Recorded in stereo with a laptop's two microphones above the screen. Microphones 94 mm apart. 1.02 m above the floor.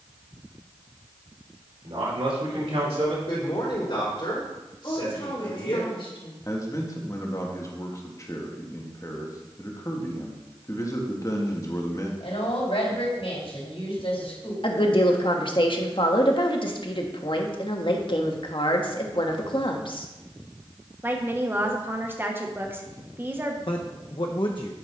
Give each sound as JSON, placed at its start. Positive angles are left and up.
{"t": 1.8, "sound": "a man speaking", "side_deg": -60, "distance_m": 4.0}
{"t": 3.3, "sound": "a man speaking", "side_deg": 50, "distance_m": 3.5}
{"t": 4.8, "sound": "a woman speaking", "side_deg": 60, "distance_m": 3.0}
{"t": 6.5, "sound": "a man speaking", "side_deg": 35, "distance_m": 1.8}
{"t": 12.2, "sound": "a woman speaking", "side_deg": 70, "distance_m": 3.5}
{"t": 14.6, "sound": "a woman speaking", "side_deg": 60, "distance_m": 1.2}
{"t": 21.0, "sound": "a woman speaking", "side_deg": -20, "distance_m": 0.9}
{"t": 23.7, "sound": "a man speaking", "side_deg": 55, "distance_m": 0.5}